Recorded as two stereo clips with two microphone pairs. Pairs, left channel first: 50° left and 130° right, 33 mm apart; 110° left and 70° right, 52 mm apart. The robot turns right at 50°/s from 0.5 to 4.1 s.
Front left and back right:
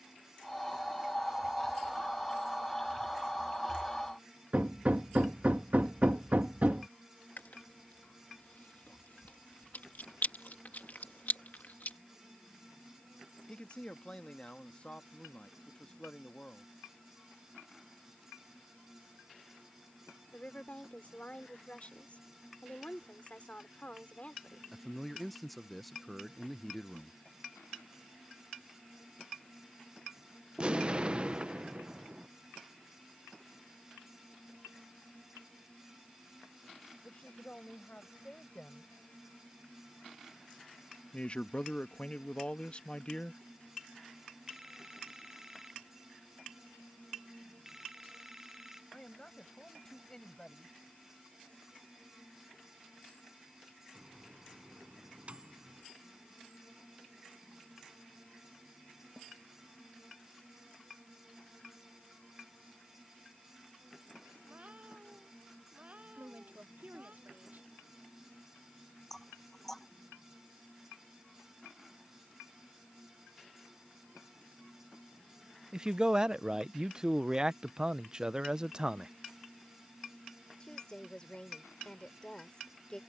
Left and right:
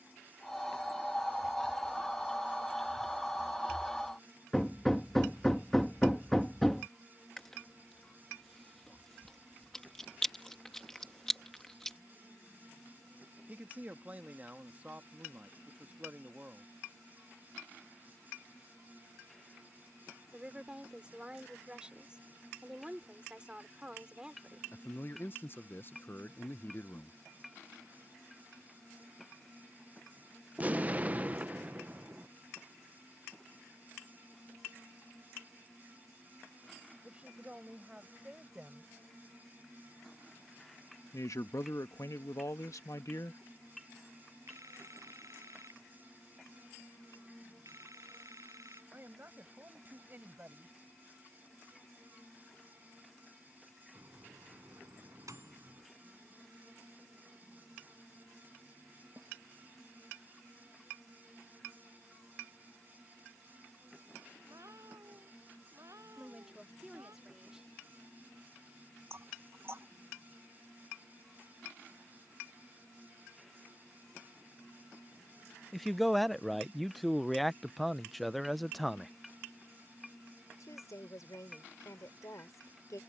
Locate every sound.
4.5 s hammering: 160° right
7.4 s chewing: 30° left
13.5 s a man speaking: 5° right
20.3 s a woman speaking: 5° left
24.7 s a man speaking: 140° left
30.6 s an explosion: 100° right
37.0 s a woman speaking: straight ahead
41.1 s a man speaking: 105° left
44.5 s a phone ringing: 55° right
48.9 s a man speaking: 15° right
53.9 s a microwave: 80° right
59.2 s a snare drum: 10° right
64.4 s a cat meowing: 85° right
66.2 s a woman speaking: 145° right
69.1 s knocking: 30° right
75.7 s a man speaking: 155° right
80.6 s a woman speaking: 115° left